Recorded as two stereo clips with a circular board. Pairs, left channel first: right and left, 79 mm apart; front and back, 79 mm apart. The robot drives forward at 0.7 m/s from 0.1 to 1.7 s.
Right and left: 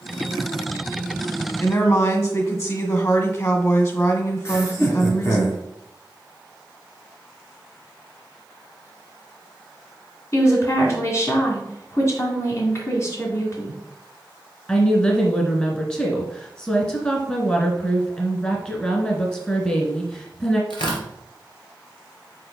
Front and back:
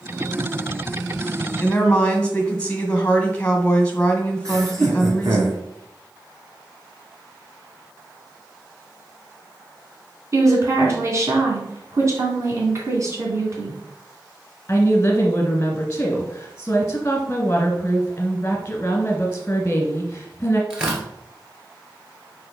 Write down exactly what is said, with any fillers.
In their minds, they could see the hardy cowboys riding in front of the unreason. He was apparently shy, which only increased her beauty. I knew Living would remember too, so I took off my waterproof and wrapped it round my books for a baby, then I...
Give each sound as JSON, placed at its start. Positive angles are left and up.
{"t": 1.6, "sound": "a woman speaking", "azimuth_deg": -65, "distance_m": 1.8}
{"t": 4.5, "sound": "laughter", "azimuth_deg": -140, "distance_m": 2.5}
{"t": 10.3, "sound": "a woman speaking", "azimuth_deg": -135, "distance_m": 2.5}
{"t": 14.7, "sound": "a woman speaking", "azimuth_deg": -35, "distance_m": 1.1}
{"t": 20.7, "sound": "tearing paper", "azimuth_deg": -100, "distance_m": 1.9}